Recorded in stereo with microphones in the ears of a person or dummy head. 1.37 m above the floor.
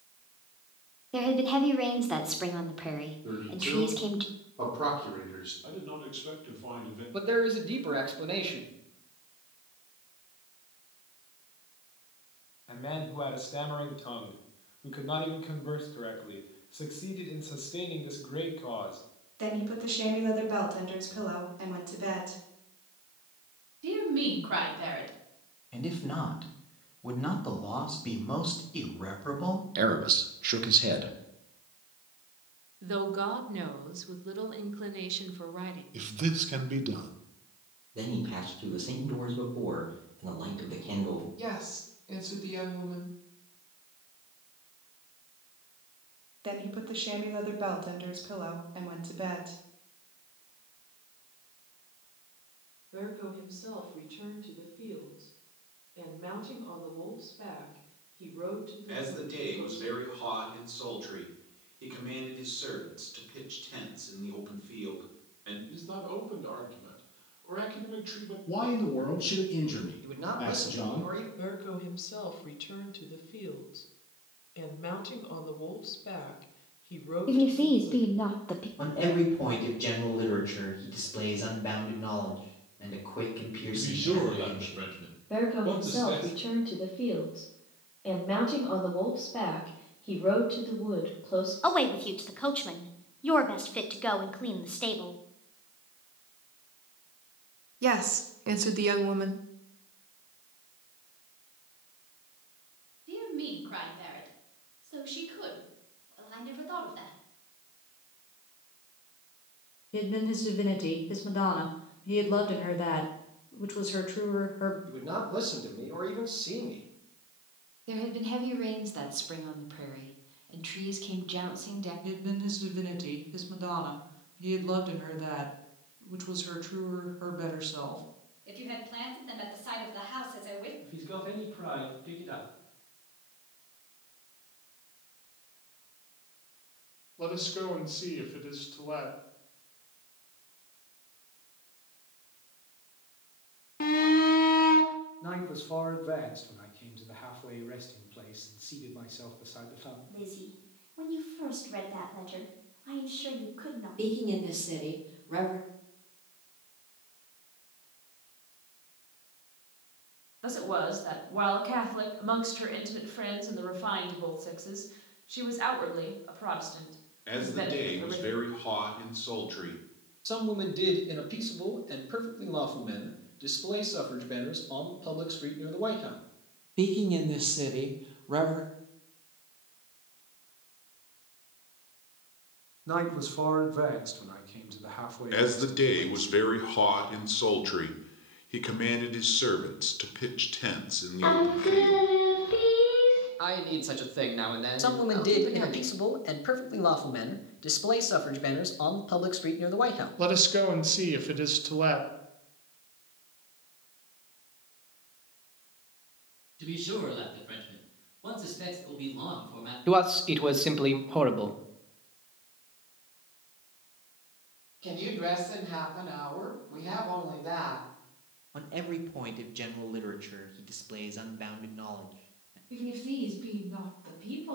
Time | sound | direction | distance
1.1 | a woman speaking | centre (ahead or behind) | 1.2 m
3.2 | a man speaking | 25° right (ahead or behind) | 3 m
5.6 | a man speaking | 35° right (ahead or behind) | 3 m
7.1 | a man speaking | 30° right (ahead or behind) | 1.6 m
12.7 | a man speaking | 30° left (ahead or behind) | 1.1 m
19.4 | a woman speaking | 80° right | 2.5 m
23.8 | a woman speaking | 70° right (ahead or behind) | 3 m
25.7 | a man speaking | 5° left (ahead or behind) | 1.6 m
29.8 | a man speaking | 45° right (ahead or behind) | 0.9 m
32.8 | a woman speaking | 55° right (ahead or behind) | 0.7 m
35.9 | a man speaking | 40° right (ahead or behind) | 0.9 m
37.9 | a man speaking | 30° right (ahead or behind) | 4 m
41.4 | a woman speaking | 30° right (ahead or behind) | 5 m
46.4 | a woman speaking | 25° right (ahead or behind) | 1.6 m
52.9 | a woman speaking | 65° right (ahead or behind) | 3 m
58.9 | a man speaking | 70° right (ahead or behind) | 4 m
65.7 | a man speaking | 35° right (ahead or behind) | 4.5 m
68.5 | a man speaking | 40° left (ahead or behind) | 1.8 m
70.0 | a man speaking | 65° right (ahead or behind) | 1.8 m
71.4 | a woman speaking | 45° left (ahead or behind) | 1.2 m
77.3 | a woman speaking | 10° left (ahead or behind) | 0.6 m
78.8 | a man speaking | 15° left (ahead or behind) | 2.5 m
83.7 | a man speaking | 25° right (ahead or behind) | 1.4 m
85.3 | a woman speaking | centre (ahead or behind) | 1.9 m
91.6 | a woman speaking | 10° left (ahead or behind) | 0.8 m
97.8 | a woman speaking | 45° right (ahead or behind) | 0.7 m
103.1 | a woman speaking | 55° right (ahead or behind) | 3.5 m
109.9 | a woman speaking | 35° left (ahead or behind) | 0.8 m
114.9 | a man speaking | 25° right (ahead or behind) | 2 m
117.9 | a woman speaking | 65° right (ahead or behind) | 1.6 m
122.0 | a woman speaking | 80° right | 1.2 m
128.5 | a woman speaking | 50° right (ahead or behind) | 3 m
130.8 | a man speaking | 50° right (ahead or behind) | 3.5 m
137.2 | a man speaking | centre (ahead or behind) | 2.5 m
143.8 | a shout | 45° left (ahead or behind) | 0.6 m
145.2 | a man speaking | 5° left (ahead or behind) | 1.9 m
150.1 | a woman speaking | 45° right (ahead or behind) | 3 m
154.0 | a woman speaking | 40° right (ahead or behind) | 4 m
160.4 | a woman speaking | 60° right (ahead or behind) | 1.4 m
167.3 | a man speaking | 10° left (ahead or behind) | 1.9 m
170.2 | a man speaking | 20° right (ahead or behind) | 1.9 m
176.8 | a woman speaking | 25° right (ahead or behind) | 0.7 m
182.9 | a man speaking | 75° right (ahead or behind) | 1.0 m
185.3 | a man speaking | 55° left (ahead or behind) | 0.7 m
191.2 | singing | 55° left (ahead or behind) | 0.8 m
193.4 | a man speaking | 65° right (ahead or behind) | 1.2 m
194.8 | a man speaking | 70° left (ahead or behind) | 0.8 m
200.2 | a man speaking | 40° right (ahead or behind) | 0.8 m
206.6 | a man speaking | 60° right (ahead or behind) | 4 m
209.9 | a man speaking | 5° right (ahead or behind) | 0.7 m
214.8 | a woman speaking | 75° right (ahead or behind) | 3 m
218.5 | a man speaking | 45° right (ahead or behind) | 0.7 m
222.7 | a woman speaking | 60° right (ahead or behind) | 3 m